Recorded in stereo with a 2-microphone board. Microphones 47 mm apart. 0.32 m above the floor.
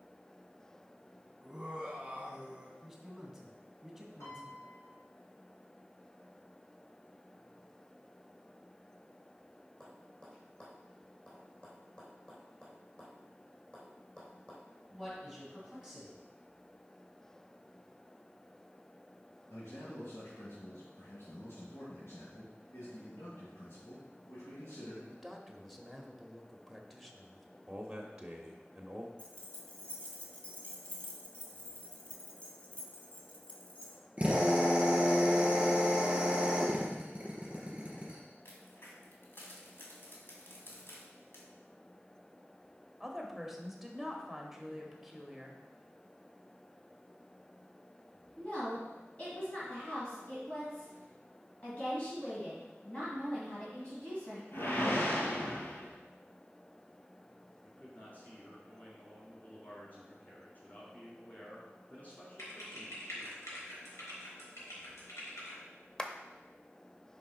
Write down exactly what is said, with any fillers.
Nicht jemand, nicht jemand. What is your perplexity? An example of such principles, perhaps the most important example, is the inductive principle, which we consider. The doctor was an affable local practitioner. All that day and all. Other persons did not find Julia peculiar. No, it was not the house, it was... Again she waited, not knowing how to introduce her. I could not see her going along the boulevards in her carriage without being aware that a special person was here.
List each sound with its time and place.
1.4 s laughter: 15° right (ahead or behind), 3.5 m
2.8 s a man speaking: centre (ahead or behind), 2 m
4.2 s a piano: 75° left (ahead or behind), 4 m
9.8 s tapping: 20° left (ahead or behind), 3.5 m
14.9 s a man speaking: 10° left (ahead or behind), 3 m
19.5 s a man speaking: 60° left (ahead or behind), 2.5 m
25.1 s a man speaking: centre (ahead or behind), 0.9 m
27.7 s a man speaking: 10° right (ahead or behind), 0.9 m
29.2 s keys jangling: 30° left (ahead or behind), 1.3 m
34.2 s a drill: 20° right (ahead or behind), 3 m
38.5 s a crack: 55° left (ahead or behind), 2 m
43.0 s a woman speaking: 5° right (ahead or behind), 1.1 m
48.4 s a woman speaking: 30° left (ahead or behind), 2.5 m
54.5 s a whoosh: 50° left (ahead or behind), 1.6 m
57.6 s a man speaking: 35° left (ahead or behind), 3.5 m
62.4 s typing on a keyboard: 75° left (ahead or behind), 4 m
66.0 s a clap: 15° left (ahead or behind), 0.7 m